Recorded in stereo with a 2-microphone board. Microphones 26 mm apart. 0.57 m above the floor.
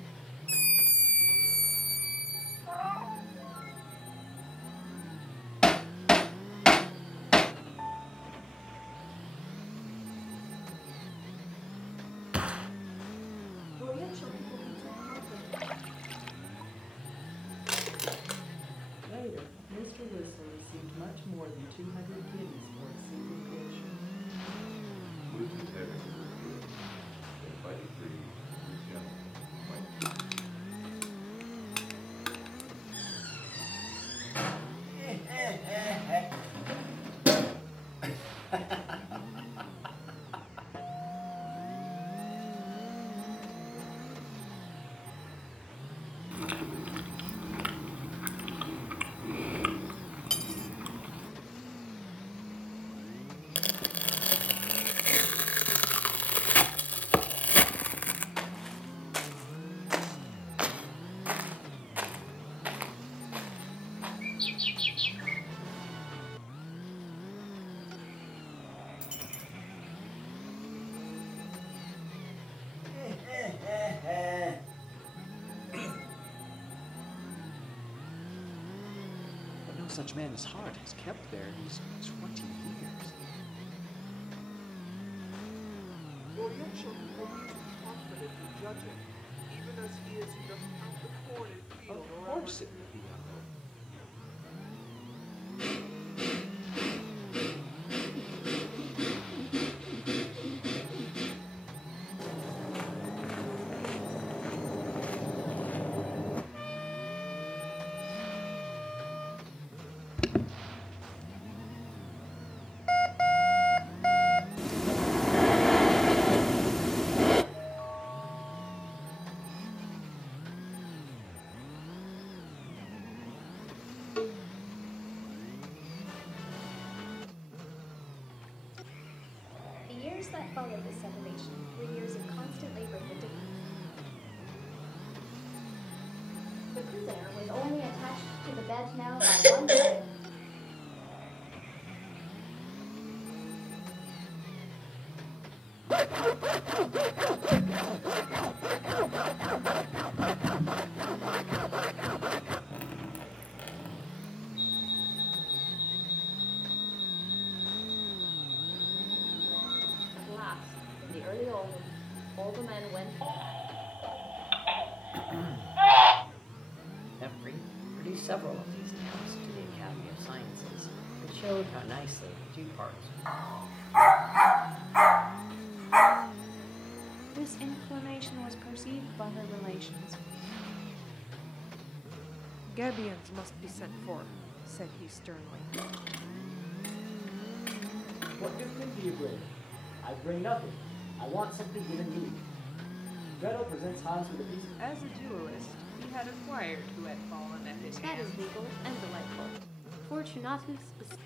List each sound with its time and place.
0.5 s a scream: 60° left (ahead or behind), 1.7 m; by 2.6 s 30° right (ahead or behind), 1.8 m
2.7 s a cat meowing: 20° right (ahead or behind), 1.0 m
5.6 s hammering: 25° left (ahead or behind), 0.8 m
7.8 s a piano: 10° right (ahead or behind), 4.5 m
12.3 s a gunshot: 45° right (ahead or behind), 1.4 m
13.8 s a woman speaking: centre (ahead or behind), 5.5 m
15.5 s a splash: 30° left (ahead or behind), 0.6 m
17.7 s crushing: 20° right (ahead or behind), 2.5 m
19.1 s a woman speaking: 80° right, 4.5 m
25.3 s a man speaking: 65° right (ahead or behind), 7 m
30.0 s crushing: 20° left (ahead or behind), 0.8 m
32.9 s a door slam: 85° left, 6 m
34.9 s laughter: 60° right (ahead or behind), 4.5 m
36.3 s keys jangling: 75° right (ahead or behind), 5.5 m
38.0 s laughter: 5° left (ahead or behind), 4 m
40.7 s a guitar: 65° left (ahead or behind), 1.0 m
46.3 s chewing: 60° right (ahead or behind), 1.4 m
50.3 s cutlery clinking: 20° left (ahead or behind), 1.4 m
53.5 s tearing paper: 75° left (ahead or behind), 0.8 m
58.4 s footsteps: 20° left (ahead or behind), 2 m; by 64.1 s 60° right (ahead or behind), 3.5 m
64.2 s a bird: 30° left (ahead or behind), 1.4 m
69.0 s a dropped coin: 35° right (ahead or behind), 3 m
72.8 s laughter: 30° right (ahead or behind), 3.5 m
75.7 s throat clearing: 5° right (ahead or behind), 2.5 m
79.7 s a man speaking: 25° left (ahead or behind), 1.4 m
86.3 s a woman speaking: 30° right (ahead or behind), 1.7 m
91.9 s a man speaking: 35° left (ahead or behind), 2.0 m
95.6 s breathing: 25° left (ahead or behind), 5 m
102.2 s footsteps: 15° left (ahead or behind), 5 m; by 106.4 s 55° left (ahead or behind), 1.8 m
106.5 s a trumpet: 30° left (ahead or behind), 3 m
110.2 s an alarm: 30° left (ahead or behind), 0.9 m
114.6 s breathing: 10° left (ahead or behind), 0.8 m
117.5 s a chime: 75° left (ahead or behind), 2 m
124.2 s a cowbell: 50° left (ahead or behind), 1.0 m
129.9 s a woman speaking: 15° left (ahead or behind), 3.5 m
136.7 s a woman speaking: 30° right (ahead or behind), 4 m
139.2 s a baby crying: 65° right (ahead or behind), 0.9 m
145.9 s scissors: 40° right (ahead or behind), 0.5 m
152.7 s dripping: 75° left (ahead or behind), 2.5 m
154.6 s a fire alarm: 60° right (ahead or behind), 4 m
160.2 s a woman speaking: 50° right (ahead or behind), 3 m
163.2 s a baby crying: 80° right, 2.5 m
165.1 s throat clearing: 60° right (ahead or behind), 1.6 m
167.2 s a man speaking: 50° right (ahead or behind), 2.5 m
173.2 s a dog barking: 10° left (ahead or behind), 2.5 m
177.3 s a woman speaking: 25° left (ahead or behind), 1.4 m
182.7 s a woman speaking: 5° left (ahead or behind), 0.6 m
185.7 s crushing: 60° left (ahead or behind), 9.5 m
188.4 s a man speaking: 50° left (ahead or behind), 4 m
194.8 s a woman speaking: 30° left (ahead or behind), 1.6 m
198.0 s a woman speaking: 20° right (ahead or behind), 1.4 m